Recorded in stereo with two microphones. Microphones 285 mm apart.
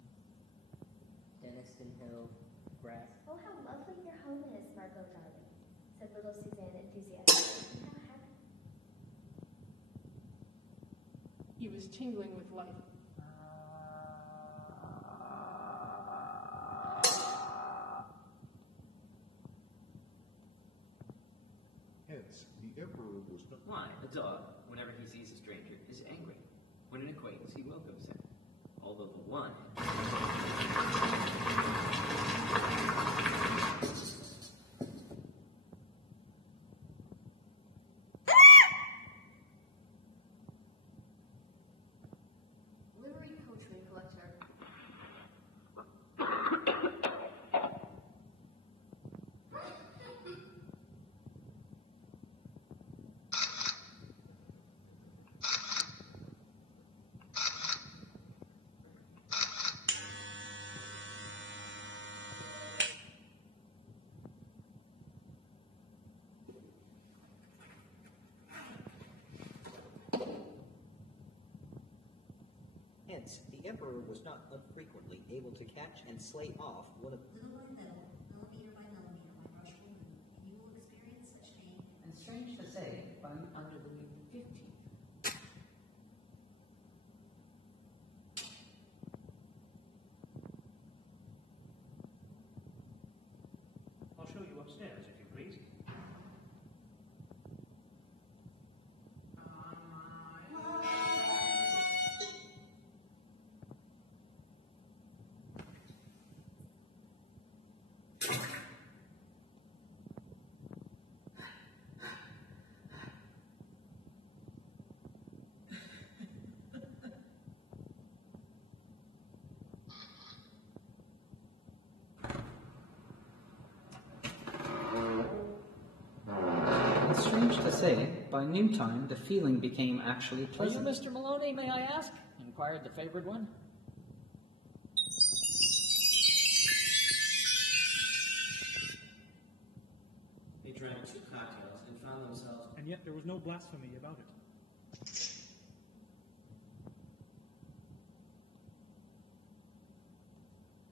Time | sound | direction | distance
1.0 | footsteps | 25° left (ahead or behind) | 4 m
3.3 | a woman speaking | 5° left (ahead or behind) | 7 m
7.3 | breaking glass | 65° right (ahead or behind) | 2 m
11.6 | a woman speaking | 20° right (ahead or behind) | 2.0 m
13.2 | frying | 40° left (ahead or behind) | 1.0 m
17.0 | breaking glass | 50° left (ahead or behind) | 2 m
22.1 | a man speaking | 25° left (ahead or behind) | 1.0 m
23.7 | a man speaking | 75° left (ahead or behind) | 1.8 m
29.8 | boiling | centre (ahead or behind) | 2.5 m
33.8 | writing | 15° right (ahead or behind) | 2 m
38.3 | a baby crying | 45° left (ahead or behind) | 0.6 m
42.9 | a woman speaking | 15° right (ahead or behind) | 7 m
44.4 | a cough | 75° left (ahead or behind) | 1.1 m
49.5 | laughter | 40° right (ahead or behind) | 6.5 m
53.3 | a camera shutter | 80° left | 0.7 m
59.9 | a buzzer | 45° right (ahead or behind) | 0.6 m
66.5 | a zipper | 85° right | 3.5 m
73.1 | a man speaking | 20° left (ahead or behind) | 1.3 m
77.3 | a woman speaking | 80° left | 7 m
82.0 | a man speaking | 10° right (ahead or behind) | 5.5 m
83.5 | a woman speaking | 25° left (ahead or behind) | 6 m
85.2 | crumpling | 30° left (ahead or behind) | 0.7 m
88.4 | a snare drum | 60° right (ahead or behind) | 4 m
94.2 | a man speaking | centre (ahead or behind) | 3 m
95.9 | an explosion | 80° right | 2.5 m
99.4 | singing | 70° right (ahead or behind) | 4.5 m
100.8 | a violin | 75° left (ahead or behind) | 7 m
102.2 | a cowbell | 75° right (ahead or behind) | 4.5 m
105.6 | a splash | 35° left (ahead or behind) | 2 m
111.3 | breathing | 10° right (ahead or behind) | 4 m
115.7 | a giggle | 70° right (ahead or behind) | 3.5 m
119.9 | a camera shutter | 15° right (ahead or behind) | 3 m
122.2 | a door slam | 70° right (ahead or behind) | 1.3 m
127.0 | a man speaking | 20° right (ahead or behind) | 1.4 m
130.6 | a man speaking | 20° right (ahead or behind) | 0.8 m
135.0 | a chime | 55° right (ahead or behind) | 1.1 m
140.6 | a man speaking | 85° left | 6 m
142.8 | a man speaking | 30° left (ahead or behind) | 0.6 m
144.9 | tearing paper | 60° right (ahead or behind) | 5 m